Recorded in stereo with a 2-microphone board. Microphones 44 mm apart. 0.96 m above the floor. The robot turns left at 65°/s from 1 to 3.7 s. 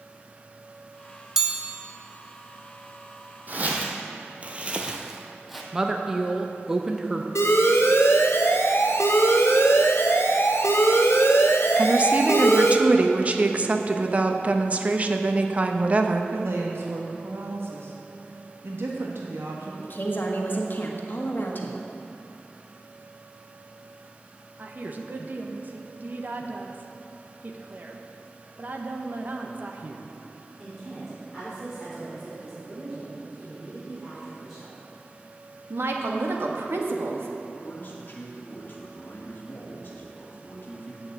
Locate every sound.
1.4 s a chime: 15° right (ahead or behind), 1.4 m; by 1.6 s 30° right (ahead or behind), 1.4 m
3.5 s footsteps: 45° right (ahead or behind), 1.8 m; by 5.6 s centre (ahead or behind), 1.6 m
5.7 s a woman speaking: 15° right (ahead or behind), 0.7 m
7.3 s an alarm: 85° left, 0.8 m
11.8 s a woman speaking: 30° right (ahead or behind), 0.7 m
16.3 s a woman speaking: 70° right (ahead or behind), 1.3 m
19.8 s a woman speaking: 50° left (ahead or behind), 1.3 m
24.6 s a woman speaking: 40° right (ahead or behind), 0.9 m
30.6 s a woman speaking: 15° right (ahead or behind), 3.5 m
35.7 s a woman speaking: 65° right (ahead or behind), 1.3 m
37.6 s a man speaking: 50° left (ahead or behind), 2 m